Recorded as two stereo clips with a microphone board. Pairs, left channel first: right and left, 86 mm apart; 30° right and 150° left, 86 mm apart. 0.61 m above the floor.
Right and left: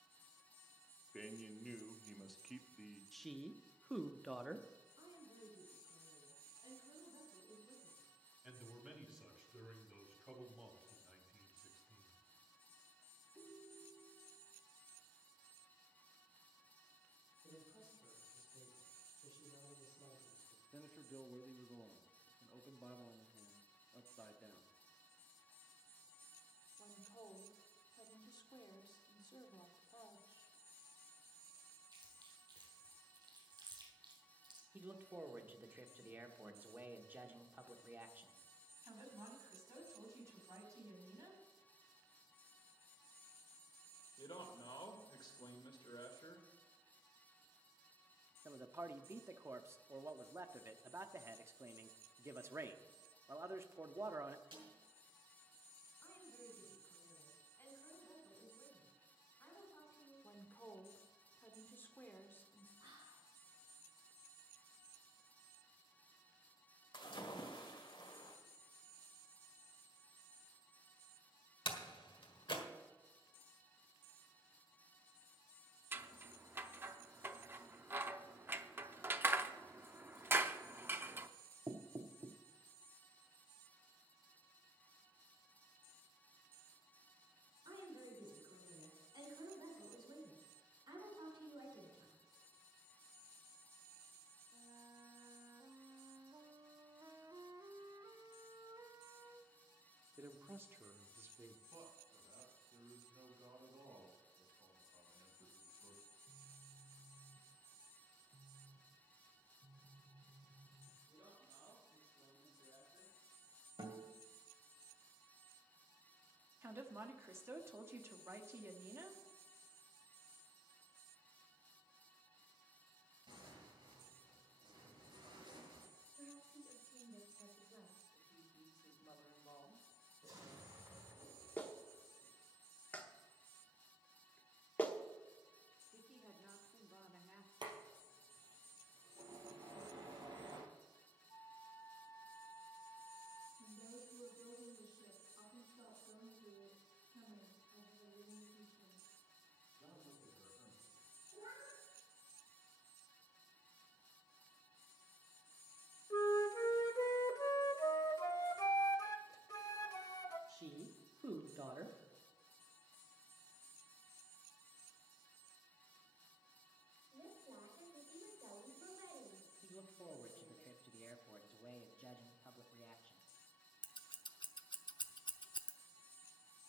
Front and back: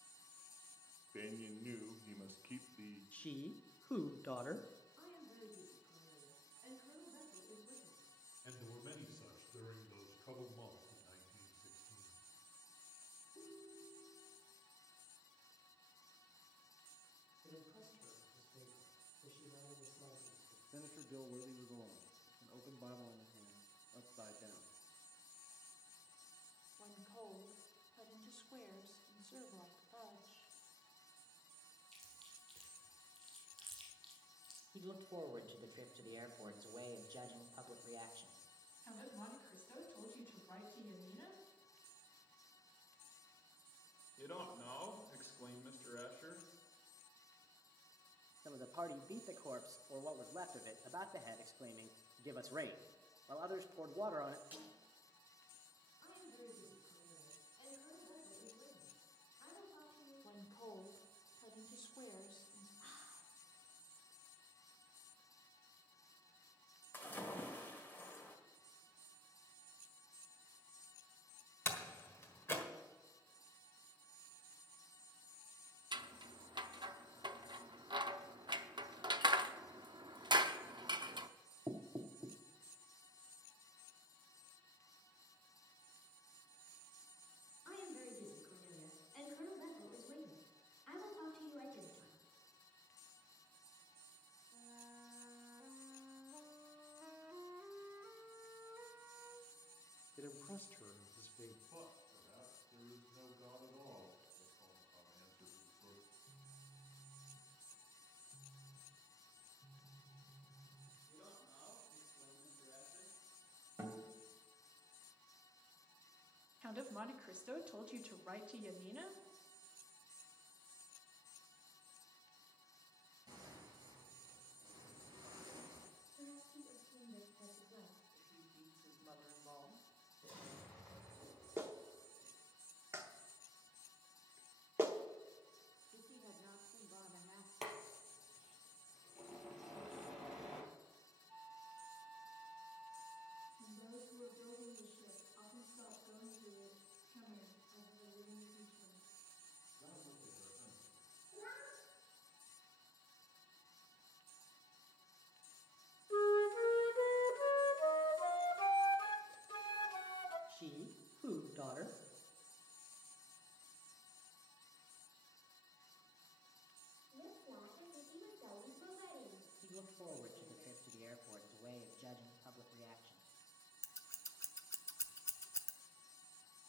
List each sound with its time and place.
1.1 s a man speaking: 175° right, 0.9 m
3.1 s a woman speaking: 5° right, 0.5 m
5.0 s a woman speaking: 90° left, 5.5 m
8.4 s a man speaking: 10° left, 3 m
13.3 s a ringtone: 10° right, 1.8 m
17.4 s a man speaking: 100° left, 6.5 m
20.7 s a man speaking: 160° right, 0.7 m
26.8 s a woman speaking: 110° right, 1.2 m
31.9 s chewing: 55° left, 3 m
34.7 s a man speaking: 155° left, 1.2 m
38.8 s a woman speaking: 40° left, 5 m
44.2 s a man speaking: 90° right, 2 m
48.5 s a man speaking: 135° left, 0.7 m
54.5 s a snare drum: 80° left, 5.5 m
56.0 s a woman speaking: 25° right, 4.5 m
60.2 s a woman speaking: 30° right, 1.4 m
62.8 s whispering: 65° left, 4.5 m
66.9 s a splash: 95° right, 1.7 m
71.7 s a door slam: 90° right, 1.6 m
75.9 s scissors: 150° left, 0.6 m
81.7 s knocking: 125° left, 0.7 m
87.7 s a woman speaking: 60° left, 6 m
94.5 s a flute: 95° left, 0.9 m
100.2 s a man speaking: 30° left, 1.0 m
101.7 s a man speaking: 95° left, 3.5 m
106.0 s a phone buzzing: 50° left, 0.9 m
111.1 s a man speaking: 70° left, 6.5 m
113.8 s a guitar: 90° left, 2.5 m
116.6 s a woman speaking: 90° left, 1.2 m
123.3 s tearing paper: 110° left, 5 m
126.2 s a woman speaking: 10° left, 2.5 m
128.1 s a woman speaking: 110° right, 2.5 m
130.2 s an explosion: 40° left, 4.5 m
131.6 s a clap: 155° right, 1.1 m
135.9 s a woman speaking: 165° left, 1.1 m
137.6 s boiling: 65° left, 2.5 m
141.3 s a flute: 125° right, 0.9 m
143.6 s a woman speaking: 60° left, 5.5 m
149.8 s a man speaking: 10° left, 3.5 m
151.3 s a cat meowing: 50° left, 5 m
156.1 s a flute: 45° right, 0.8 m
160.5 s a woman speaking: 95° left, 0.8 m
167.1 s a woman speaking: 120° left, 3 m
169.6 s a man speaking: 155° right, 0.9 m
173.8 s scissors: 80° right, 0.7 m